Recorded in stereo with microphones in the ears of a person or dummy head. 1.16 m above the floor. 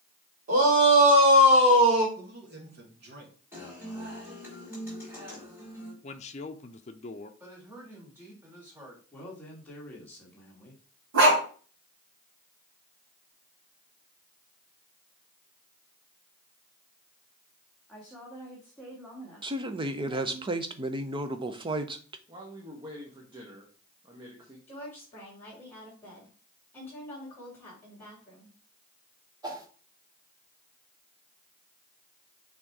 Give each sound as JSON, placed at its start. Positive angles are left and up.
{"t": 0.5, "sound": "a shout", "side_deg": -50, "distance_m": 2.5}
{"t": 2.2, "sound": "a man speaking", "side_deg": -55, "distance_m": 1.8}
{"t": 3.5, "sound": "a guitar", "side_deg": -10, "distance_m": 4.0}
{"t": 6.0, "sound": "a man speaking", "side_deg": 30, "distance_m": 0.6}
{"t": 7.4, "sound": "a man speaking", "side_deg": -15, "distance_m": 3.0}
{"t": 9.1, "sound": "a man speaking", "side_deg": 10, "distance_m": 1.5}
{"t": 11.1, "sound": "a dog barking", "side_deg": -60, "distance_m": 1.8}
{"t": 17.9, "sound": "a woman speaking", "side_deg": 0, "distance_m": 1.7}
{"t": 19.4, "sound": "a man speaking", "side_deg": -25, "distance_m": 0.5}
{"t": 22.3, "sound": "a man speaking", "side_deg": -25, "distance_m": 1.1}
{"t": 24.7, "sound": "a woman speaking", "side_deg": 10, "distance_m": 3.5}
{"t": 29.4, "sound": "a whoosh", "side_deg": -20, "distance_m": 1.5}